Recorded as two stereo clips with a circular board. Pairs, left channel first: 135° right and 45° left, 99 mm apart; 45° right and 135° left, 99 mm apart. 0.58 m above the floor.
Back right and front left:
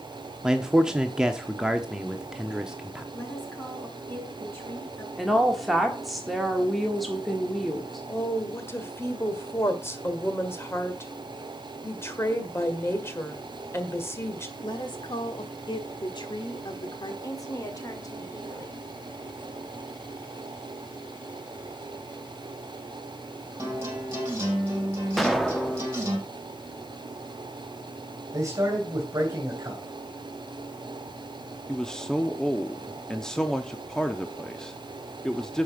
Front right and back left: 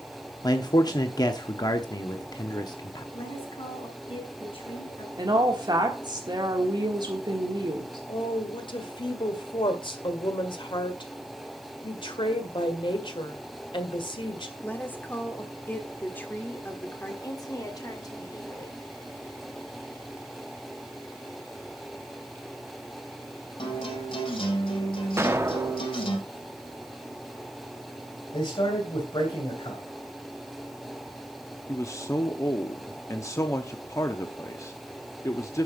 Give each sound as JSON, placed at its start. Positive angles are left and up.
{"t": 0.4, "sound": "a man speaking", "azimuth_deg": -35, "distance_m": 0.8}
{"t": 3.1, "sound": "a woman speaking", "azimuth_deg": -65, "distance_m": 5.5}
{"t": 5.2, "sound": "a woman speaking", "azimuth_deg": 135, "distance_m": 1.6}
{"t": 8.1, "sound": "a woman speaking", "azimuth_deg": -75, "distance_m": 1.6}
{"t": 14.6, "sound": "a woman speaking", "azimuth_deg": -110, "distance_m": 1.6}
{"t": 17.2, "sound": "a woman speaking", "azimuth_deg": -90, "distance_m": 2.0}
{"t": 23.6, "sound": "a guitar", "azimuth_deg": -25, "distance_m": 4.5}
{"t": 25.2, "sound": "an explosion", "azimuth_deg": 135, "distance_m": 0.8}
{"t": 28.3, "sound": "a man speaking", "azimuth_deg": -10, "distance_m": 3.0}
{"t": 31.7, "sound": "a man speaking", "azimuth_deg": -55, "distance_m": 0.7}